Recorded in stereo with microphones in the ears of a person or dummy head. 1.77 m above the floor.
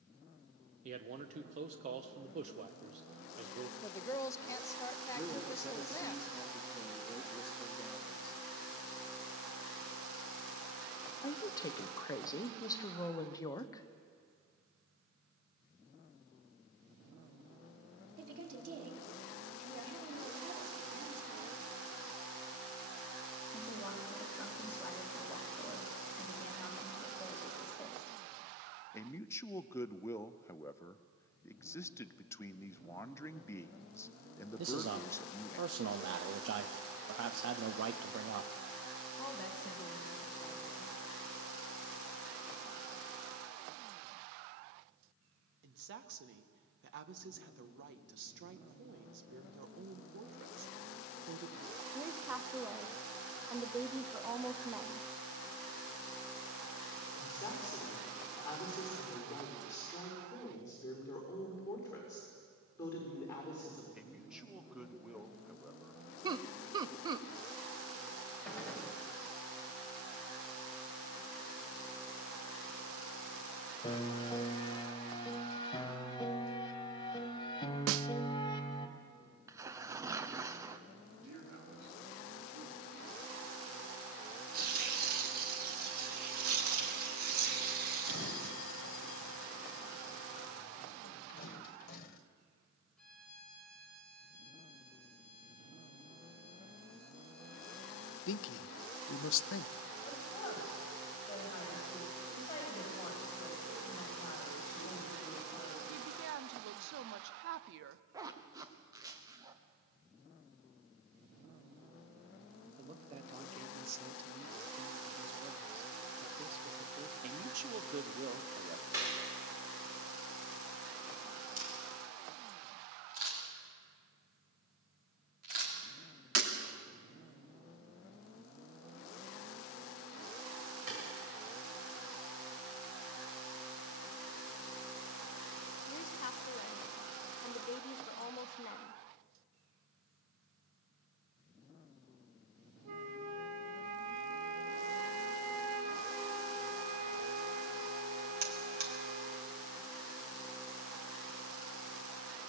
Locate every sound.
0.8 s a man speaking: 40° right (ahead or behind), 1.0 m
3.8 s a woman speaking: 20° left (ahead or behind), 0.7 m
5.1 s a man speaking: 5° right (ahead or behind), 1.7 m
11.2 s a woman speaking: 20° left (ahead or behind), 0.8 m
18.2 s a woman speaking: 55° right (ahead or behind), 4.5 m
23.5 s a woman speaking: 10° left (ahead or behind), 4 m
28.9 s a man speaking: 15° left (ahead or behind), 0.7 m
34.6 s a man speaking: 75° right (ahead or behind), 0.8 m
39.2 s a woman speaking: 10° left (ahead or behind), 1.8 m
45.6 s a woman speaking: 60° right (ahead or behind), 1.2 m
51.9 s a woman speaking: 10° right (ahead or behind), 0.7 m
57.1 s a woman speaking: 20° left (ahead or behind), 6 m
63.9 s a man speaking: 10° right (ahead or behind), 1.3 m
66.2 s laughter: 25° right (ahead or behind), 0.8 m
68.5 s a gunshot: 5° left (ahead or behind), 2.5 m
73.8 s a piano: 25° left (ahead or behind), 1.6 m
77.9 s a snare drum: 75° right (ahead or behind), 0.5 m
79.5 s tearing paper: 20° right (ahead or behind), 0.9 m
81.2 s a man speaking: 85° right, 4.5 m
84.5 s tearing paper: 55° right (ahead or behind), 2 m
88.1 s a sliding door: 50° left (ahead or behind), 1.3 m
93.0 s a violin: 5° left (ahead or behind), 3 m
98.3 s a man speaking: 70° left (ahead or behind), 0.5 m
100.0 s a woman speaking: 25° left (ahead or behind), 9 m
105.9 s a woman speaking: 70° right (ahead or behind), 0.7 m
108.1 s a zipper: 20° right (ahead or behind), 1.2 m
112.8 s a man speaking: 35° right (ahead or behind), 1.1 m
117.2 s a man speaking: 45° right (ahead or behind), 1.0 m
118.9 s a clap: 20° right (ahead or behind), 6 m
121.6 s a camera shutter: 50° right (ahead or behind), 3.5 m
126.3 s breaking glass: 50° right (ahead or behind), 2 m
130.9 s a clap: 55° right (ahead or behind), 7.5 m
135.9 s a woman speaking: 45° left (ahead or behind), 0.7 m
142.8 s a flute: 50° right (ahead or behind), 1.7 m
148.4 s a buzzer: 55° right (ahead or behind), 1.8 m